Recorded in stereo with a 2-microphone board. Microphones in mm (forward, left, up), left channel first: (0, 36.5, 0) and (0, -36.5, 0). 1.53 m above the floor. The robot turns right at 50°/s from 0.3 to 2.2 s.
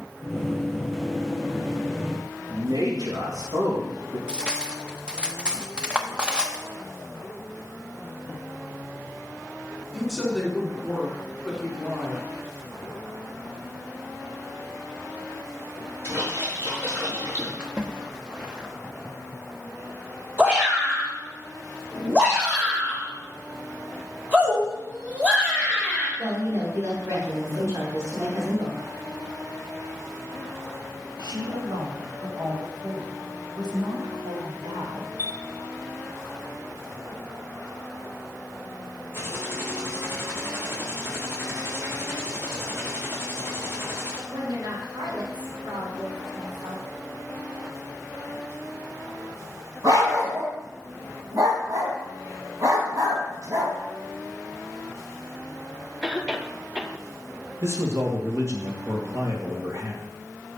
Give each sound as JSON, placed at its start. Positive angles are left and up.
{"t": 2.5, "sound": "a man speaking", "side_deg": -65, "distance_m": 3.5}
{"t": 4.3, "sound": "cutlery clinking", "side_deg": -15, "distance_m": 0.8}
{"t": 9.9, "sound": "a woman speaking", "side_deg": 0, "distance_m": 4.0}
{"t": 16.0, "sound": "a splash", "side_deg": -35, "distance_m": 5.5}
{"t": 17.6, "sound": "a splash", "side_deg": -15, "distance_m": 1.1}
{"t": 20.4, "sound": "a shout", "side_deg": -15, "distance_m": 4.5}
{"t": 26.2, "sound": "a woman speaking", "side_deg": -45, "distance_m": 5.5}
{"t": 31.2, "sound": "a woman speaking", "side_deg": -80, "distance_m": 2.0}
{"t": 35.2, "sound": "a chime", "side_deg": 15, "distance_m": 1.2}
{"t": 39.1, "sound": "typing on a keyboard", "side_deg": -30, "distance_m": 4.0}
{"t": 44.3, "sound": "a woman speaking", "side_deg": -75, "distance_m": 4.0}
{"t": 49.8, "sound": "a dog barking", "side_deg": -50, "distance_m": 2.5}
{"t": 56.0, "sound": "a cough", "side_deg": -10, "distance_m": 1.2}
{"t": 57.6, "sound": "a man speaking", "side_deg": -40, "distance_m": 2.0}